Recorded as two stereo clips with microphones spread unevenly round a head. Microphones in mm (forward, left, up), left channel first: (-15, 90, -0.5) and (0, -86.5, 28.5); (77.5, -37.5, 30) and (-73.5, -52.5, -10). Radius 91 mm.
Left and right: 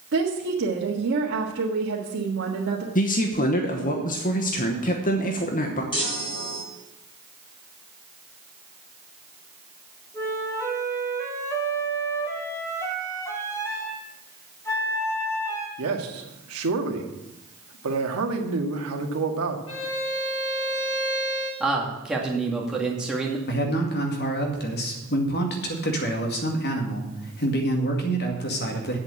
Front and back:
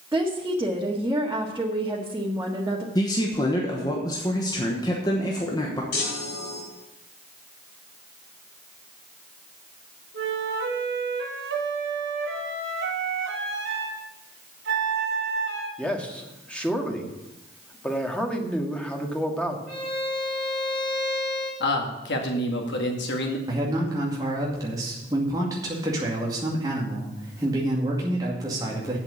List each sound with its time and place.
0.1 s a woman speaking: 100° right, 1.7 m
3.0 s a man speaking: 80° left, 1.1 m
5.9 s a chime: 30° left, 4.5 m
10.1 s a flute: 175° left, 2 m
15.8 s a man speaking: 80° right, 1.9 m
19.7 s a violin: 90° left, 5 m
21.6 s a man speaking: straight ahead, 2 m
23.5 s a man speaking: 120° left, 2 m